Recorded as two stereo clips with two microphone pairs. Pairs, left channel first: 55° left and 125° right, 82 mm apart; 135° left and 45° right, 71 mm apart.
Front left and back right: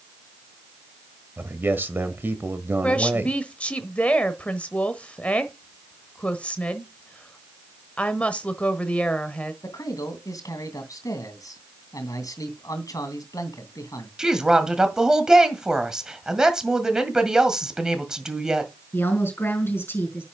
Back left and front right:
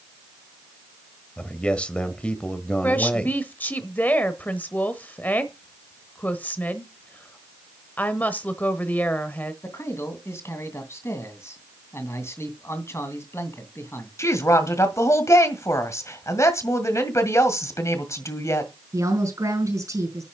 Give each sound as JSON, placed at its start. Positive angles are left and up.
{"t": 1.4, "sound": "a man speaking", "azimuth_deg": -165, "distance_m": 1.2}
{"t": 2.8, "sound": "a woman speaking", "azimuth_deg": 105, "distance_m": 0.9}
{"t": 9.6, "sound": "a man speaking", "azimuth_deg": 85, "distance_m": 2.5}
{"t": 14.2, "sound": "a woman speaking", "azimuth_deg": 155, "distance_m": 1.7}
{"t": 18.9, "sound": "a woman speaking", "azimuth_deg": -5, "distance_m": 4.5}